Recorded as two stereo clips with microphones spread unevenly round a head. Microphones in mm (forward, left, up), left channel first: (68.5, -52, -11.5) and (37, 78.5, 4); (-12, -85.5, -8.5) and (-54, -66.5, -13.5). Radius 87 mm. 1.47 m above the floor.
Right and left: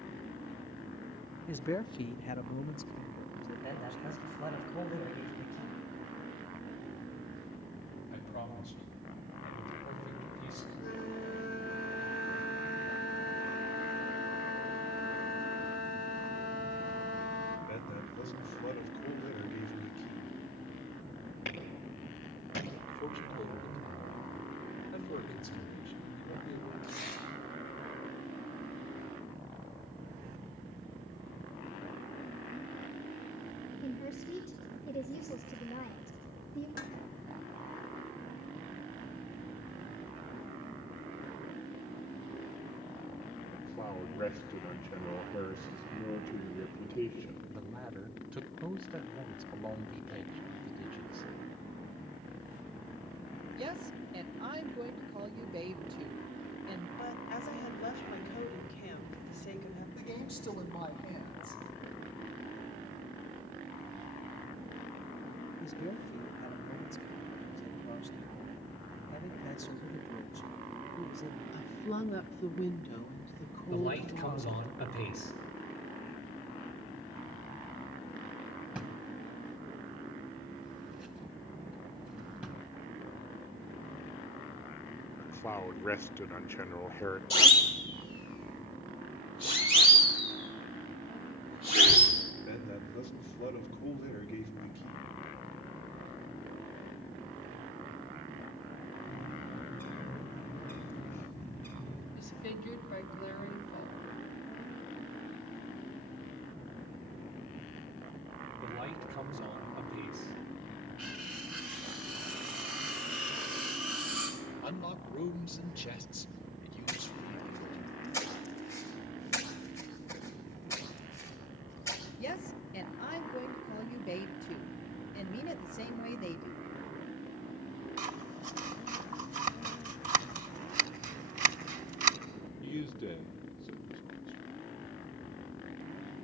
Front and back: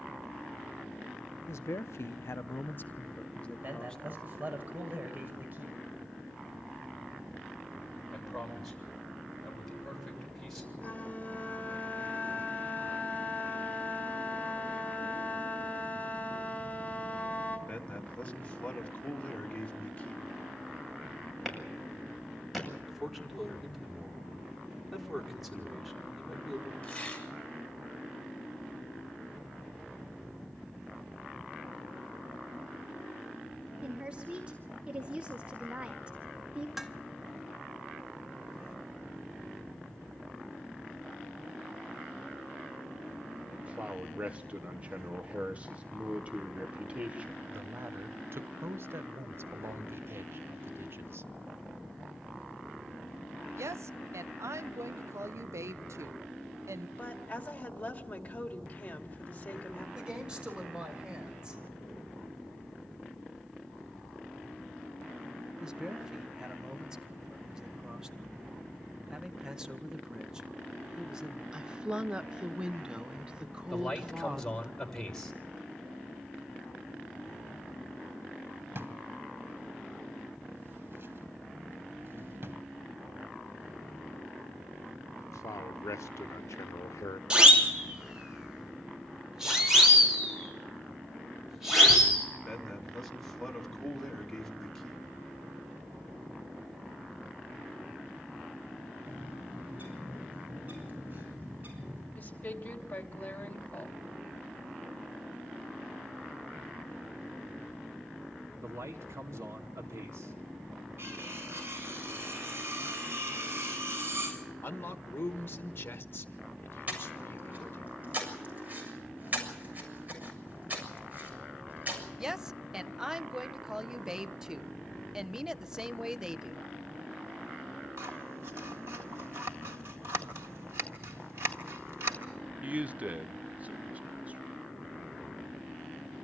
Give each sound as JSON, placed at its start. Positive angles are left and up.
{"t": 1.5, "sound": "a man speaking", "azimuth_deg": 5, "distance_m": 0.6}
{"t": 3.6, "sound": "a man speaking", "azimuth_deg": -155, "distance_m": 6.5}
{"t": 8.1, "sound": "a man speaking", "azimuth_deg": -110, "distance_m": 7.5}
{"t": 10.8, "sound": "a flute", "azimuth_deg": -80, "distance_m": 6.5}
{"t": 17.7, "sound": "a man speaking", "azimuth_deg": -85, "distance_m": 2.5}
{"t": 21.4, "sound": "a clap", "azimuth_deg": -115, "distance_m": 8.5}
{"t": 22.9, "sound": "a man speaking", "azimuth_deg": -120, "distance_m": 5.0}
{"t": 26.8, "sound": "tearing paper", "azimuth_deg": -95, "distance_m": 9.0}
{"t": 33.8, "sound": "a woman speaking", "azimuth_deg": -140, "distance_m": 1.9}
{"t": 36.8, "sound": "dishes clattering", "azimuth_deg": -120, "distance_m": 1.8}
{"t": 43.5, "sound": "a man speaking", "azimuth_deg": -145, "distance_m": 1.3}
{"t": 47.5, "sound": "a man speaking", "azimuth_deg": -175, "distance_m": 1.0}
{"t": 53.6, "sound": "a woman speaking", "azimuth_deg": 165, "distance_m": 0.6}
{"t": 57.0, "sound": "a woman speaking", "azimuth_deg": -80, "distance_m": 3.0}
{"t": 60.0, "sound": "a woman speaking", "azimuth_deg": -135, "distance_m": 6.0}
{"t": 65.6, "sound": "a man speaking", "azimuth_deg": -130, "distance_m": 2.0}
{"t": 71.5, "sound": "a woman speaking", "azimuth_deg": -135, "distance_m": 1.2}
{"t": 73.7, "sound": "a man speaking", "azimuth_deg": -100, "distance_m": 5.0}
{"t": 78.8, "sound": "a drawer", "azimuth_deg": 180, "distance_m": 2.0}
{"t": 85.2, "sound": "a man speaking", "azimuth_deg": -5, "distance_m": 0.7}
{"t": 87.3, "sound": "a siren", "azimuth_deg": -135, "distance_m": 4.0}
{"t": 92.5, "sound": "a man speaking", "azimuth_deg": -105, "distance_m": 3.5}
{"t": 99.0, "sound": "a bird", "azimuth_deg": -155, "distance_m": 8.5}
{"t": 102.2, "sound": "a woman speaking", "azimuth_deg": -75, "distance_m": 3.0}
{"t": 108.6, "sound": "a man speaking", "azimuth_deg": 160, "distance_m": 2.0}
{"t": 111.0, "sound": "cutlery clinking", "azimuth_deg": -175, "distance_m": 9.5}
{"t": 114.6, "sound": "a man speaking", "azimuth_deg": -60, "distance_m": 1.4}
{"t": 116.9, "sound": "breathing", "azimuth_deg": -155, "distance_m": 7.0}
{"t": 122.2, "sound": "a woman speaking", "azimuth_deg": -125, "distance_m": 0.8}
{"t": 128.0, "sound": "scissors", "azimuth_deg": 110, "distance_m": 1.7}
{"t": 132.6, "sound": "a man speaking", "azimuth_deg": -145, "distance_m": 0.7}